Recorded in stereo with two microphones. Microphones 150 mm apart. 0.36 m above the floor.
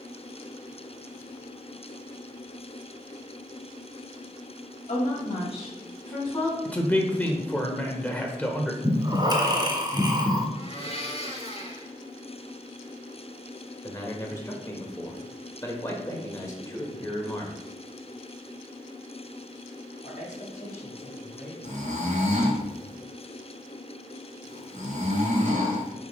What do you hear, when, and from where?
4.9 s a woman speaking: 50° left (ahead or behind), 2 m; by 6.5 s 30° left (ahead or behind), 3.5 m
6.7 s a man speaking: 10° left (ahead or behind), 1.2 m
8.8 s breathing: 25° right (ahead or behind), 1.4 m
10.6 s a blender: 40° left (ahead or behind), 1.0 m
13.8 s a man speaking: 20° left (ahead or behind), 1.5 m
20.0 s a man speaking: 55° left (ahead or behind), 2.5 m
21.6 s snoring: 50° right (ahead or behind), 1.8 m